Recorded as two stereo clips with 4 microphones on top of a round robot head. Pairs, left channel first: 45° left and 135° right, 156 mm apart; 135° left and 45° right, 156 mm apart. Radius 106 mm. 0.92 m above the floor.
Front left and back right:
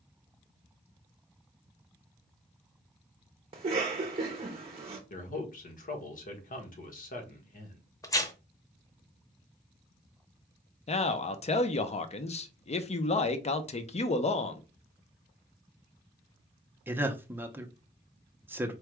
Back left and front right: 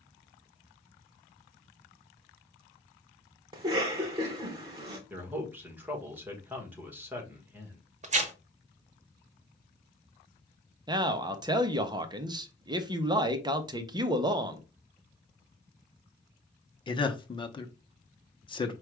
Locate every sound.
3.5 s a cough: 90° right, 0.7 m
5.1 s a man speaking: 35° left, 1.4 m
8.0 s tearing paper: 20° right, 1.0 m
10.9 s a man speaking: 10° left, 0.7 m
16.9 s a man speaking: 155° left, 0.8 m